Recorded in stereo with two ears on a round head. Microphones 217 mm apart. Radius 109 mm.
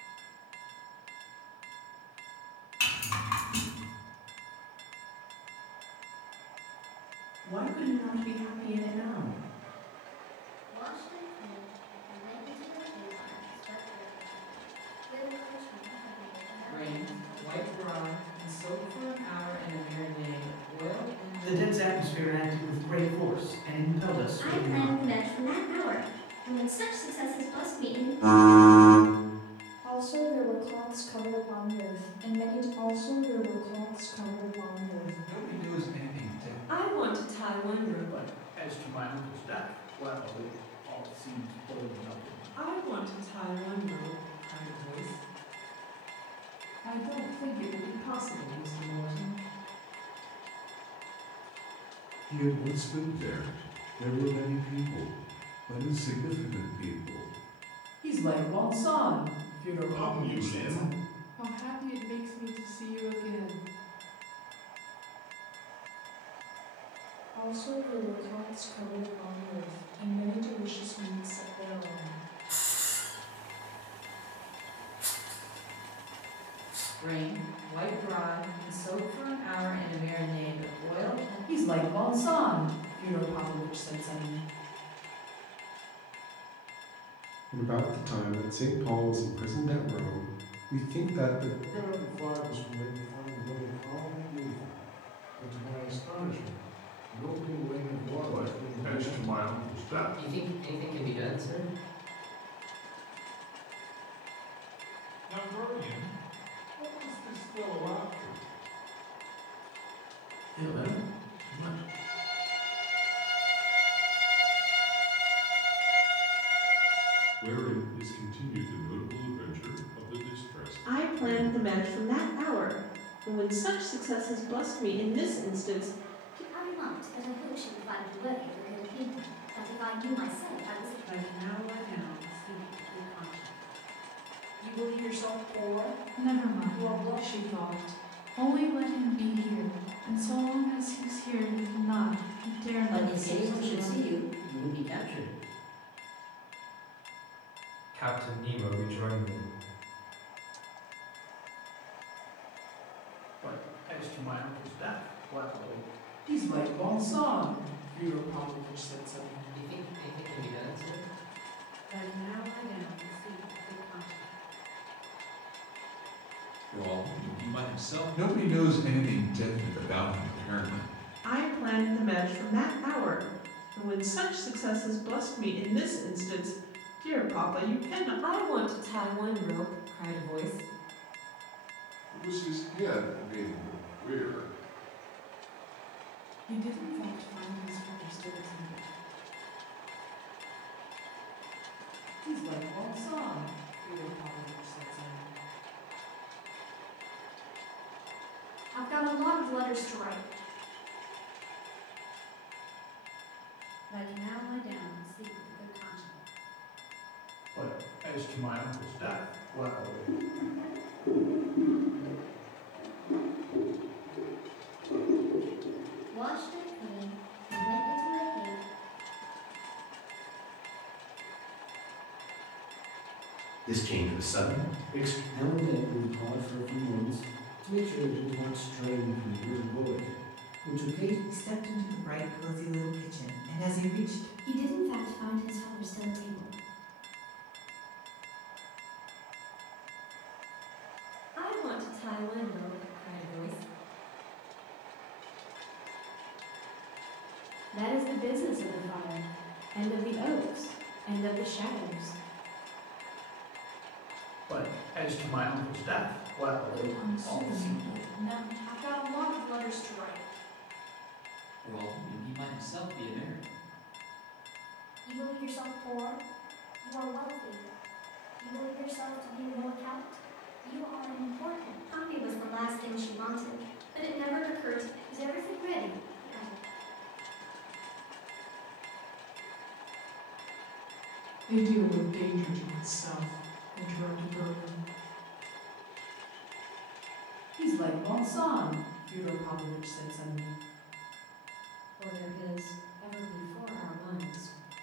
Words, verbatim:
Why could you not be happy in it now? Wash my clean and make it to the table and start working. Rinse, wipe dry, and soak for an hour in a marinade. Oil and the dense atmosphere acted with great force and impelled us. I planned the match from that hour, and when such successes blessed me. Also there were cloths covered upon the earth, and many also there were cloths covered upon the earth. Nobody knew us anything to. I want to tie one rope. But as to my uncle's death, well, it all seems full of nothing. I want to tie one rope, cried a voice. I don't think it would be possible, Mister Morton. He had once been there. There were many people, but insignificant people. He's like Walt Son, funeral operations. How happy it makes me to see you again. Also there were cloths covered upon the earth, and many delicious meats set thereon. Drain, wipe dry, and soak for an hour in a marinade of oil. He's like Walt Son, Fyodor Pavlovich said suddenly. And about the time that Saint Paul was imprisoned at Rome, we think that the incredible fire was ready to find the building calm and beautiful. But to my astonishment, an opening lane of water was being As to my uncle's death. Do you think anything can be done, sir? Now, Guardian, what was this fellow after? Yeah, well, what? Wherein is continued the notable adventure of the distress. I planned the match from that hour, and when such successes blessed me in this instance, I remarked that I hoped she would find it worthy of a good opinion, that if I knew myself I was I can now lie down and sleep with conscience. You believe yourself poor? Never mind, Lola, she thought. Only let him be here, and so long as he's here and if not, he dare not. But if anyone should see you, you would be captured. Captain Nemo rejoined me. But as to my uncle's death, well, he's like Walt Son, Fyodor Pavlovich said suddenly. Do you think anything can be done, sir? Then now lie down and sleep with conscience. Well, he by himself. Nobody knows anything definite about him, apparently. I planned the match from that hour, and when such successes blessed me in this instance, dear Papa, you cannot. I want to tie one rope, cried a voice. It was his head that made him queer. He did in fact find his father still asleep. He's like Walt Son, Fyodor Pavlovich said suddenly. I've got a lot of letters to write. But I can now lie down and sleep with a good conscience. But as to my uncle's death, well. Washed it clean and went into my cave. This change was sudden. Now and then we called for a few moments to make sure it did not strain from the little boy. He stepped into the bright, cozy little kitchen, and as he reached, he did in fact find his father still at table. I want to tie one rope, cried a voice. That is the business of the fire, and of the oaks, and of the shadows. But as to my uncle's death, well, all simple. No, I've got a lot of letters to write. Well, he might himself be a American. You believe yourself poor? You are wealthy. You believe yourself to be of no account? You are important. Pompey was the last thing she wanted, but it never occurred to me. Is everything ready? No. They deal with danger to itself, interrupted Berlin. He's like Walt Son, Fyodor Pavlovich said suddenly. For there is, ever before our minds,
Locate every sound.
2.8 s a rattle: 70° left (ahead or behind), 0.7 m
7.4 s a woman speaking: 10° left (ahead or behind), 1.4 m
10.7 s a woman speaking: 45° right (ahead or behind), 1.4 m
16.7 s a woman speaking: 50° left (ahead or behind), 1.0 m
21.4 s a man speaking: 55° right (ahead or behind), 1.4 m
24.4 s a woman speaking: 35° left (ahead or behind), 1.5 m
28.2 s typing on a keyboard: 35° right (ahead or behind), 1.7 m
29.8 s a woman speaking: 30° left (ahead or behind), 0.8 m
32.8 s a woman speaking: 30° left (ahead or behind), 0.6 m
35.2 s a man speaking: 30° right (ahead or behind), 1.9 m
36.7 s a woman speaking: 35° left (ahead or behind), 0.9 m
38.1 s a man speaking: 40° left (ahead or behind), 0.7 m
42.6 s a woman speaking: 5° right (ahead or behind), 1.6 m
46.8 s a woman speaking: 25° left (ahead or behind), 0.6 m
52.3 s a man speaking: 25° left (ahead or behind), 0.5 m
58.0 s a woman speaking: 45° right (ahead or behind), 0.9 m
59.9 s a man speaking: 25° right (ahead or behind), 1.9 m
61.4 s a woman speaking: 30° left (ahead or behind), 0.5 m
67.3 s a woman speaking: 50° right (ahead or behind), 0.7 m
72.5 s a hiss: 10° left (ahead or behind), 1.3 m
77.0 s a woman speaking: 35° right (ahead or behind), 1.3 m
81.5 s a woman speaking: 5° left (ahead or behind), 0.9 m
87.5 s a man speaking: 10° right (ahead or behind), 0.5 m
91.6 s a man speaking: 20° right (ahead or behind), 1.5 m
98.3 s a man speaking: 15° right (ahead or behind), 0.5 m
100.2 s a man speaking: 45° right (ahead or behind), 1.3 m
105.3 s a man speaking: 30° right (ahead or behind), 1.5 m
110.5 s a man speaking: 55° right (ahead or behind), 0.8 m
111.9 s a violin: 35° left (ahead or behind), 0.7 m
117.4 s a man speaking: 25° right (ahead or behind), 0.7 m
120.8 s a woman speaking: 15° right (ahead or behind), 1.2 m
126.5 s a woman speaking: 20° right (ahead or behind), 1.2 m
131.0 s a woman speaking: 5° right (ahead or behind), 1.3 m
134.6 s a woman speaking: 50° right (ahead or behind), 0.8 m
136.2 s a woman speaking: 5° right (ahead or behind), 0.7 m
142.9 s a woman speaking: 20° left (ahead or behind), 1.5 m
147.9 s a man speaking: 30° right (ahead or behind), 1.6 m
153.4 s a man speaking: 25° right (ahead or behind), 1.1 m
156.3 s a woman speaking: 40° right (ahead or behind), 1.6 m
159.5 s a man speaking: 45° right (ahead or behind), 1.0 m
161.9 s a woman speaking: 20° left (ahead or behind), 1.2 m
166.7 s a man speaking: 50° right (ahead or behind), 0.7 m
168.1 s a man speaking: 30° left (ahead or behind), 1.4 m
171.2 s a woman speaking: 5° right (ahead or behind), 0.9 m
178.2 s a woman speaking: 10° right (ahead or behind), 1.6 m
182.1 s a man speaking: 25° right (ahead or behind), 1.1 m
186.5 s a woman speaking: 50° left (ahead or behind), 1.0 m
192.2 s a woman speaking: 10° right (ahead or behind), 0.6 m
198.7 s a woman speaking: 35° right (ahead or behind), 1.1 m
203.9 s a woman speaking: 15° left (ahead or behind), 0.7 m
207.5 s a man speaking: 15° left (ahead or behind), 1.5 m
210.1 s boiling: 45° left (ahead or behind), 0.7 m
216.1 s a woman speaking: 5° right (ahead or behind), 0.8 m
217.5 s a guitar: 30° right (ahead or behind), 1.1 m
223.7 s a man speaking: 15° left (ahead or behind), 0.8 m
225.3 s a man speaking: 25° right (ahead or behind), 0.8 m
231.3 s a woman speaking: 15° left (ahead or behind), 0.9 m
234.4 s a woman speaking: 25° right (ahead or behind), 1.6 m
241.4 s a woman speaking: 10° left (ahead or behind), 0.6 m
247.7 s a woman speaking: 5° right (ahead or behind), 0.6 m
254.5 s a man speaking: centre (ahead or behind), 0.9 m
256.7 s a woman speaking: 30° right (ahead or behind), 1.1 m
258.6 s a woman speaking: 30° right (ahead or behind), 1.5 m
261.6 s a man speaking: 25° right (ahead or behind), 1.3 m
265.1 s a woman speaking: 20° left (ahead or behind), 1.0 m
271.9 s a woman speaking: 45° right (ahead or behind), 1.3 m
275.1 s a woman speaking: 30° right (ahead or behind), 1.7 m
281.5 s a woman speaking: 30° right (ahead or behind), 1.4 m
287.6 s a woman speaking: 45° right (ahead or behind), 1.6 m
292.0 s a woman speaking: 25° right (ahead or behind), 0.7 m